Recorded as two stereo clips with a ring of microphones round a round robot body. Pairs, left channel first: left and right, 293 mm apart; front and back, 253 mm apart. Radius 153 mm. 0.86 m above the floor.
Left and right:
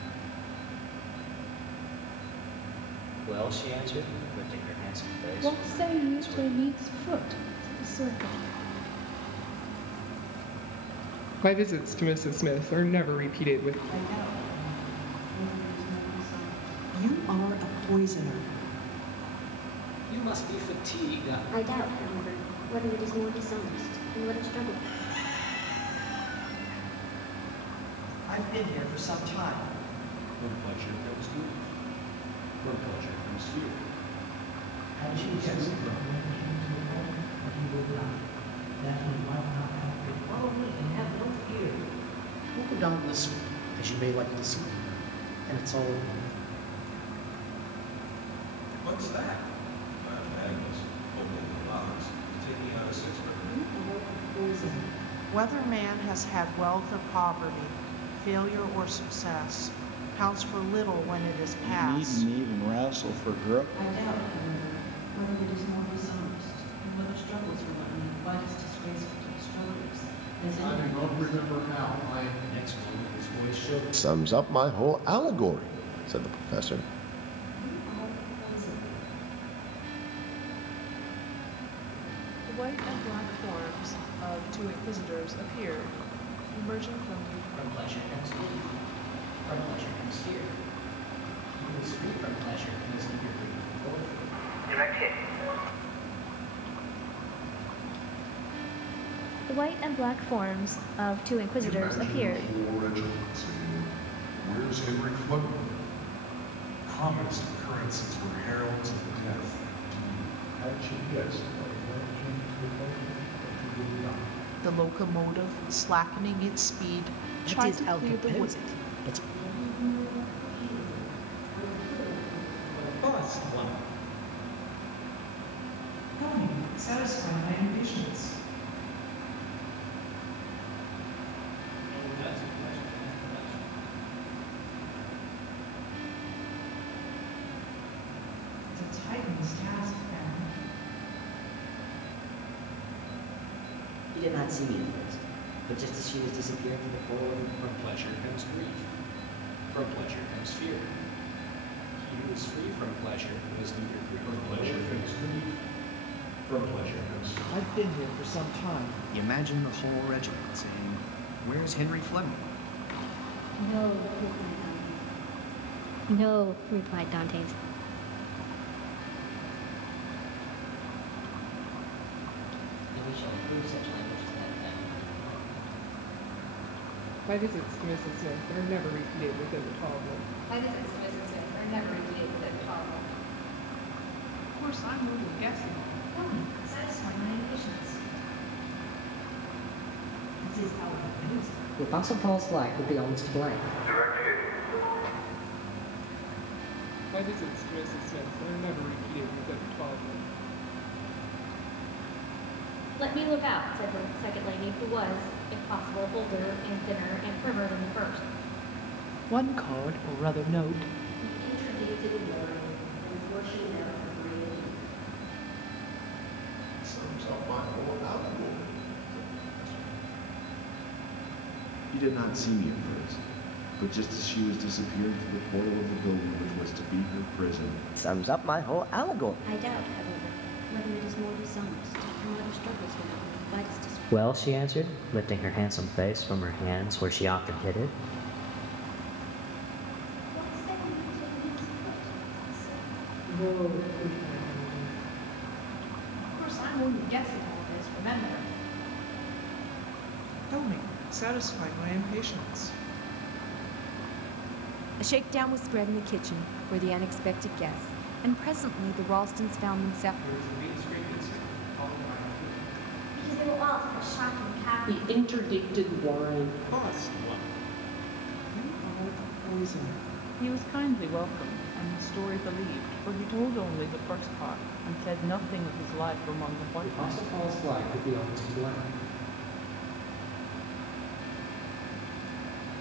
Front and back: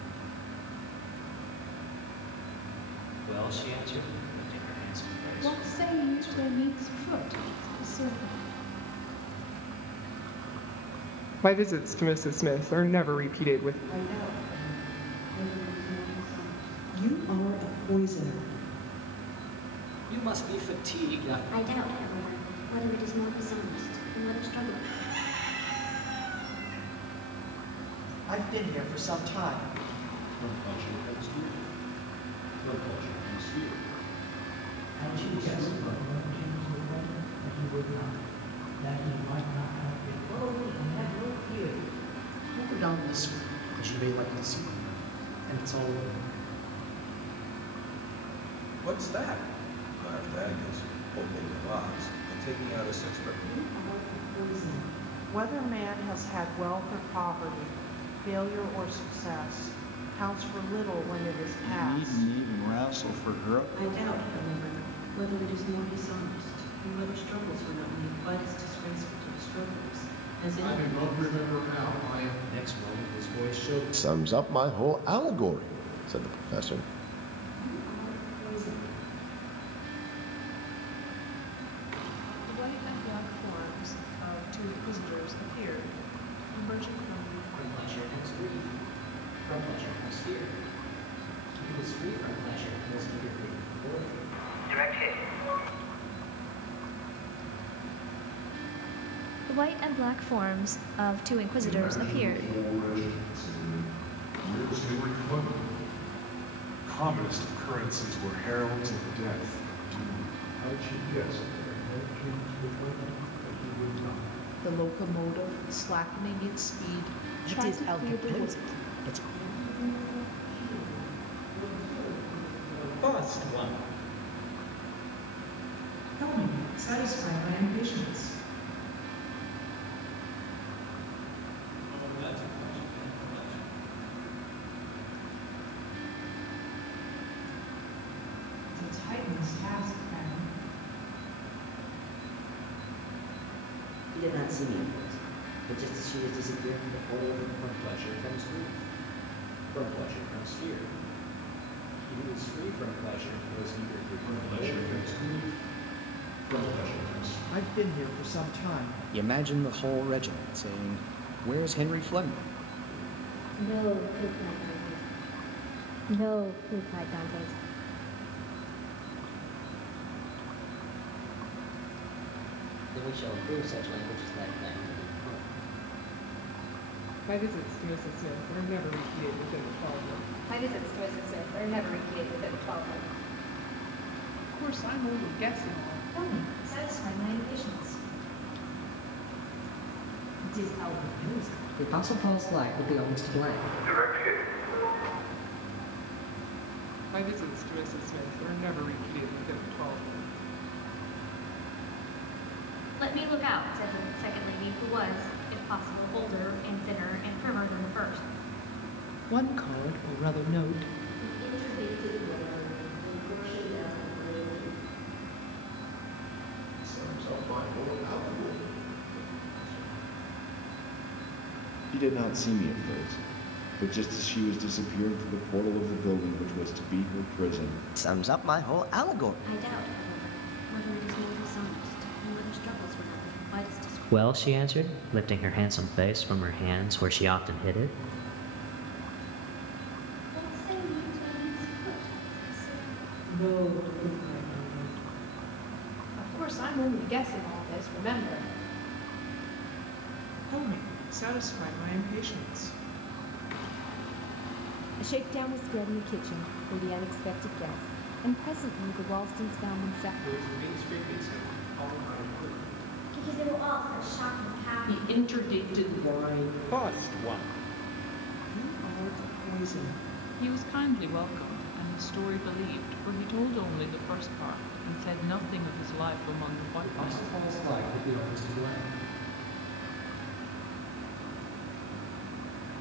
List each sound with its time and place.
3.3 s a man speaking: 15° right, 4.5 m
5.4 s a woman speaking: 15° right, 1.8 m
11.4 s a woman speaking: 70° left, 0.8 m
13.9 s a woman speaking: 90° right, 5 m
16.9 s a woman speaking: 60° right, 2 m
20.1 s a man speaking: 145° left, 2.5 m
21.5 s a woman speaking: 10° left, 3.5 m
24.8 s a bird: 140° left, 1.6 m
28.3 s a man speaking: 110° left, 6 m
30.4 s a man speaking: 40° right, 3 m
35.0 s a man speaking: 145° right, 7 m
40.3 s a man speaking: 105° right, 3.5 m
42.5 s a man speaking: 140° right, 1.8 m
48.8 s a man speaking: 105° left, 5.5 m
53.4 s a woman speaking: 155° right, 2.5 m
55.3 s a woman speaking: 95° right, 1.1 m
61.6 s a man speaking: 25° right, 0.8 m
63.8 s a woman speaking: 165° left, 9 m
70.6 s a man speaking: 165° left, 5 m
72.4 s a man speaking: 135° left, 2.5 m
73.9 s a man speaking: 140° right, 0.6 m
77.5 s a woman speaking: 170° left, 8.5 m
82.5 s a woman speaking: straight ahead, 1.5 m
87.5 s a man speaking: straight behind, 7 m
94.3 s a man speaking: 10° right, 2.5 m
99.5 s a woman speaking: 175° left, 0.7 m
101.6 s a man speaking: 90° right, 4.5 m
106.7 s a man speaking: 95° left, 5.5 m
110.6 s a man speaking: 165° right, 5 m
114.6 s a woman speaking: 60° right, 0.9 m
117.5 s a man speaking: 135° right, 0.6 m
119.3 s a woman speaking: 120° right, 10 m
123.0 s a man speaking: 40° left, 3.5 m
126.2 s a woman speaking: 150° left, 10 m
131.9 s a man speaking: 155° right, 8 m
138.7 s a woman speaking: 155° right, 6.5 m
144.2 s a man speaking: 130° right, 3 m
147.6 s a man speaking: 80° right, 3 m
154.2 s a man speaking: 175° right, 8.5 m
157.5 s a man speaking: 25° left, 1.0 m
159.1 s a man speaking: 110° left, 0.8 m
163.6 s a woman speaking: 60° left, 2.5 m
166.1 s a woman speaking: 100° right, 0.6 m
172.9 s a man speaking: 105° left, 2.5 m
177.3 s a woman speaking: 40° right, 0.8 m
180.5 s a woman speaking: 100° left, 6.5 m
184.4 s a woman speaking: 55° left, 1.8 m
186.1 s a woman speaking: 85° left, 5.5 m
190.4 s a man speaking: 95° left, 7 m
191.8 s a man speaking: 10° left, 1.4 m
193.4 s a man speaking: 160° left, 8.5 m
197.1 s a woman speaking: 160° left, 1.2 m
203.0 s a woman speaking: 15° left, 2.5 m
209.3 s a woman speaking: 5° left, 1.0 m
211.2 s a woman speaking: 135° right, 9 m
216.8 s a man speaking: 125° right, 4 m
221.9 s a man speaking: 60° left, 1.6 m
228.0 s a man speaking: 5° left, 0.6 m
229.4 s a woman speaking: 30° right, 1.8 m
234.1 s a man speaking: 170° left, 0.6 m
240.3 s a woman speaking: 145° left, 5 m
243.3 s a woman speaking: 170° left, 3 m
246.2 s a woman speaking: 85° left, 4 m
250.5 s a woman speaking: 140° right, 1.4 m
255.0 s a woman speaking: 70° right, 0.6 m
260.2 s a man speaking: 150° left, 8 m
263.2 s a woman speaking: 125° right, 7 m
264.9 s a woman speaking: 15° right, 1.6 m
266.7 s a man speaking: 80° left, 1.3 m
268.5 s a woman speaking: 35° left, 2.5 m
270.4 s a woman speaking: 10° left, 1.1 m
276.8 s a man speaking: 170° right, 2.0 m